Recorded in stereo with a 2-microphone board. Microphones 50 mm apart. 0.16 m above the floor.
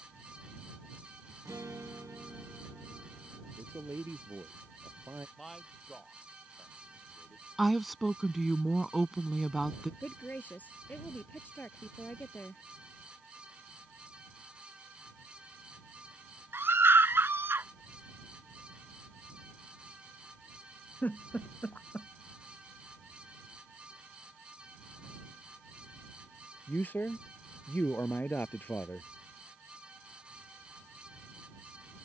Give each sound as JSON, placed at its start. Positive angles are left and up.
{"t": 1.4, "sound": "a guitar", "side_deg": -75}
{"t": 3.6, "sound": "a man speaking", "side_deg": -55}
{"t": 5.4, "sound": "a man speaking", "side_deg": 5}
{"t": 7.6, "sound": "a woman speaking", "side_deg": 0}
{"t": 10.0, "sound": "a woman speaking", "side_deg": 35}
{"t": 16.5, "sound": "a scream", "side_deg": -50}
{"t": 21.0, "sound": "a giggle", "side_deg": 35}
{"t": 26.7, "sound": "a man speaking", "side_deg": 40}